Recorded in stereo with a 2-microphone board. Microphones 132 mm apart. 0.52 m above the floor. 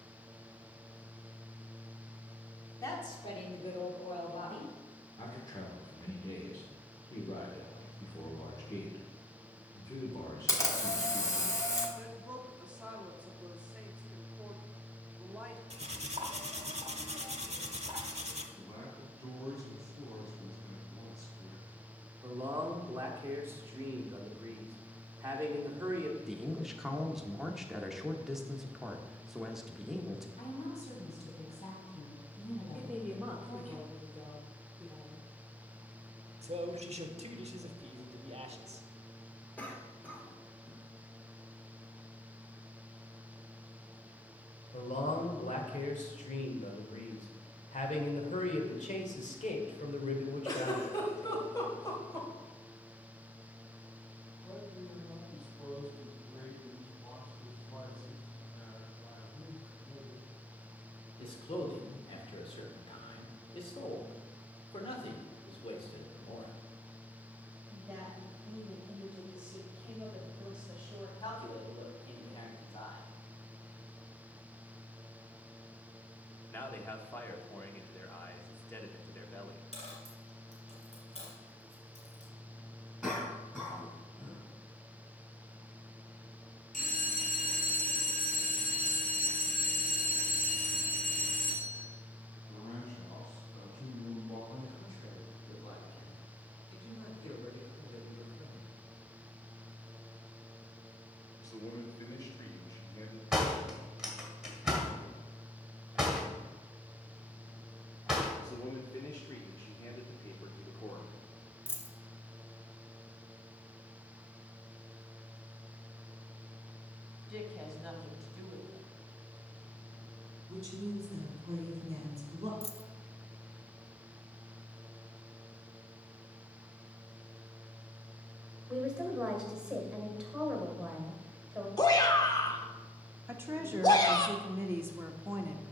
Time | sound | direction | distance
2.8 | a woman speaking | 25° left (ahead or behind) | 1.5 m
5.2 | a man speaking | 30° left (ahead or behind) | 1.6 m
10.5 | a camera shutter | 25° left (ahead or behind) | 1.3 m
12.0 | a woman speaking | 10° right (ahead or behind) | 1.1 m
15.7 | cutlery clinking | 55° right (ahead or behind) | 0.9 m
18.6 | a man speaking | 25° left (ahead or behind) | 4.5 m
22.2 | a man speaking | 20° right (ahead or behind) | 1.5 m
26.2 | a man speaking | 5° right (ahead or behind) | 0.9 m
30.4 | a woman speaking | 55° left (ahead or behind) | 3.5 m
32.7 | a woman speaking | 5° right (ahead or behind) | 1.1 m
36.4 | a man speaking | 55° right (ahead or behind) | 1.0 m
39.6 | a cough | 15° left (ahead or behind) | 1.9 m
44.7 | a man speaking | 65° left (ahead or behind) | 1.6 m
50.5 | a giggle | 30° left (ahead or behind) | 1.9 m
54.4 | a man speaking | 35° left (ahead or behind) | 4 m
61.2 | a man speaking | 40° left (ahead or behind) | 1.7 m
67.7 | a woman speaking | 10° right (ahead or behind) | 1.9 m
71.2 | a man speaking | 40° left (ahead or behind) | 3 m
76.5 | a man speaking | 15° left (ahead or behind) | 0.9 m
79.7 | a dropped coin | 50° left (ahead or behind) | 2.5 m
83.0 | a cough | centre (ahead or behind) | 4 m
86.7 | a bell | 80° left | 2.5 m
92.5 | a man speaking | 15° left (ahead or behind) | 2.5 m
94.5 | a man speaking | 35° left (ahead or behind) | 4.5 m
101.4 | a man speaking | 30° left (ahead or behind) | 1.7 m
103.3 | a door slam | 5° right (ahead or behind) | 2 m
108.4 | a man speaking | 25° left (ahead or behind) | 0.9 m
111.7 | a dropped coin | 20° left (ahead or behind) | 1.2 m
117.3 | a woman speaking | 5° right (ahead or behind) | 2.5 m
120.5 | a woman speaking | 40° right (ahead or behind) | 1.6 m
122.6 | a dropped coin | 50° left (ahead or behind) | 0.5 m
128.7 | a woman speaking | 5° right (ahead or behind) | 1.8 m
131.8 | a shout | 30° left (ahead or behind) | 0.9 m
133.3 | a woman speaking | 15° right (ahead or behind) | 0.9 m